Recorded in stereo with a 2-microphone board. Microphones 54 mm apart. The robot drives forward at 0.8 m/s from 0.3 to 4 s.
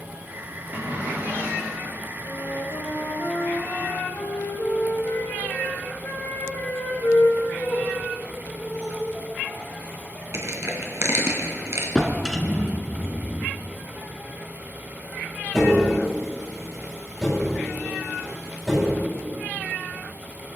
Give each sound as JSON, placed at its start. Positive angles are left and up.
{"t": 0.7, "sound": "a cupboard door", "side_deg": -45, "distance_m": 5.0}
{"t": 2.2, "sound": "a flute", "side_deg": 60, "distance_m": 2.0}
{"t": 7.4, "sound": "laughter", "side_deg": 25, "distance_m": 4.0}
{"t": 10.3, "sound": "crushing", "side_deg": -60, "distance_m": 2.5}
{"t": 11.9, "sound": "a drawer", "side_deg": 5, "distance_m": 1.5}
{"t": 15.5, "sound": "tapping", "side_deg": -5, "distance_m": 6.5}